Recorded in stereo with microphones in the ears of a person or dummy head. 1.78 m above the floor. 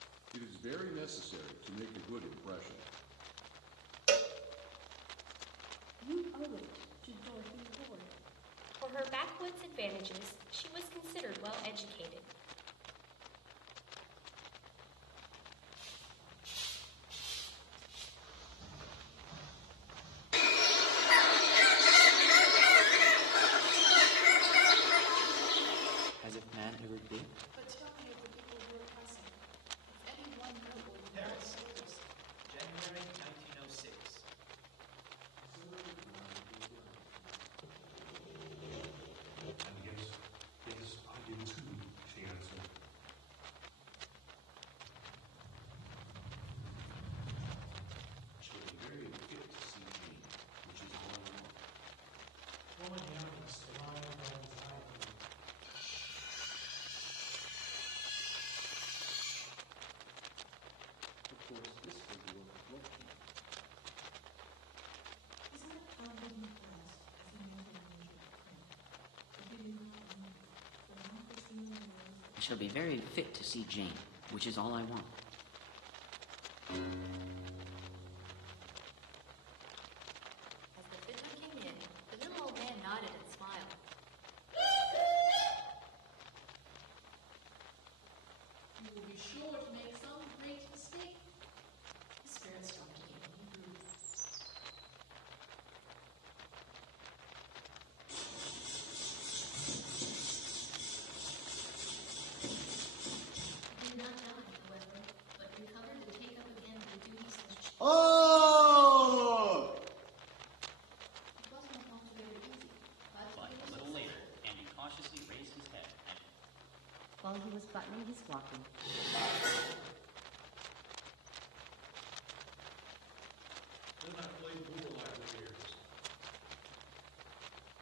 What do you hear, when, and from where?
0.3 s a man speaking: 25° right (ahead or behind), 0.6 m
4.1 s a cowbell: 45° right (ahead or behind), 0.5 m
6.0 s a woman speaking: 10° right (ahead or behind), 1.0 m
8.8 s a woman speaking: 5° left (ahead or behind), 1.2 m
15.8 s footsteps: 10° left (ahead or behind), 4.5 m; by 18.1 s 5° left (ahead or behind), 3 m
18.2 s footsteps: 5° left (ahead or behind), 5 m; by 20.2 s 15° right (ahead or behind), 5.5 m
20.3 s a bird: 50° left (ahead or behind), 0.5 m
26.2 s a man speaking: 20° right (ahead or behind), 0.6 m
27.6 s a woman speaking: 75° right (ahead or behind), 3 m
31.1 s a man speaking: 80° right, 2 m
35.4 s a man speaking: 20° left (ahead or behind), 4 m
37.6 s sawing: 40° left (ahead or behind), 0.5 m
39.6 s a man speaking: 25° right (ahead or behind), 4 m
44.9 s a rattle: 50° left (ahead or behind), 2.5 m
48.4 s a man speaking: 70° left (ahead or behind), 2.5 m
52.8 s a man speaking: 5° right (ahead or behind), 6 m
55.6 s cutlery clinking: 60° left (ahead or behind), 2 m
61.3 s a man speaking: 20° left (ahead or behind), 0.7 m
65.5 s a woman speaking: 75° left (ahead or behind), 1.3 m
72.4 s a man speaking: 55° left (ahead or behind), 0.5 m
76.7 s a guitar: 40° left (ahead or behind), 4.5 m
80.8 s a woman speaking: 75° right (ahead or behind), 1.5 m
84.5 s a scream: 40° left (ahead or behind), 4.5 m
88.8 s a woman speaking: 75° left (ahead or behind), 4.5 m
92.2 s a woman speaking: 70° right (ahead or behind), 4 m
93.8 s a bird: 35° right (ahead or behind), 1.3 m
98.1 s scissors: 30° left (ahead or behind), 1.7 m
103.7 s a woman speaking: 65° left (ahead or behind), 2.5 m
107.8 s a shout: 15° right (ahead or behind), 0.7 m
111.4 s a woman speaking: 20° left (ahead or behind), 5 m
113.3 s a man speaking: 20° right (ahead or behind), 1.1 m
115.2 s a finger snap: 65° left (ahead or behind), 3 m
117.2 s a woman speaking: 25° right (ahead or behind), 0.6 m
118.8 s dishes clattering: 25° left (ahead or behind), 4 m
124.0 s a man speaking: 5° left (ahead or behind), 5 m